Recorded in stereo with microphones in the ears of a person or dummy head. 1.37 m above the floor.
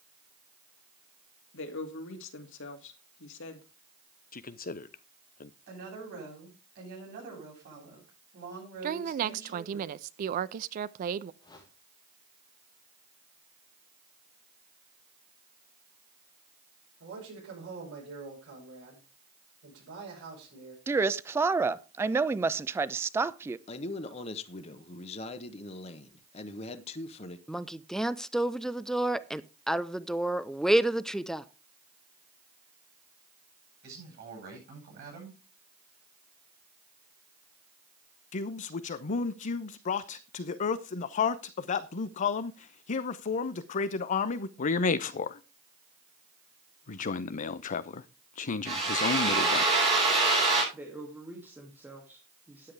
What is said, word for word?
They overreached themselves, he said. She considered. And another row, and yet another row followed. Long rows. During the next twenty minutes, the orchestra played... I want you to come home, my dear old comrade, and to buy a house near... Dearest Clara, I know we mustn't try to stop you. I knew an honest widow who resided in a lane, and who had two furnished... Monkey danced over to the door, and out of the door, away to the treetop. Isn't it all right, Uncle Adam? Cubes, which are moon cubes brought to the earth in the heart of that blue column, here reformed to create an army... Which... What are you made for? Rejoined the male traveler, changing his own little life. They overreached themselves, he said.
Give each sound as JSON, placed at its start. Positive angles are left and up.
{"t": 1.5, "sound": "a woman speaking", "side_deg": 75, "distance_m": 2.5}
{"t": 4.3, "sound": "a man speaking", "side_deg": 45, "distance_m": 0.8}
{"t": 5.7, "sound": "a woman speaking", "side_deg": -50, "distance_m": 9.5}
{"t": 8.8, "sound": "a woman speaking", "side_deg": -55, "distance_m": 0.6}
{"t": 11.4, "sound": "a whoosh", "side_deg": 25, "distance_m": 3.5}
{"t": 17.0, "sound": "a man speaking", "side_deg": -65, "distance_m": 8.5}
{"t": 20.9, "sound": "a woman speaking", "side_deg": -15, "distance_m": 0.7}
{"t": 23.7, "sound": "a man speaking", "side_deg": 35, "distance_m": 1.0}
{"t": 27.5, "sound": "a woman speaking", "side_deg": 0, "distance_m": 0.5}
{"t": 33.8, "sound": "a man speaking", "side_deg": -50, "distance_m": 10.0}
{"t": 38.3, "sound": "a man speaking", "side_deg": 45, "distance_m": 0.8}
{"t": 44.6, "sound": "a man speaking", "side_deg": 45, "distance_m": 0.7}
{"t": 48.6, "sound": "a drill", "side_deg": -30, "distance_m": 5.5}
{"t": 50.7, "sound": "a woman speaking", "side_deg": -5, "distance_m": 2.5}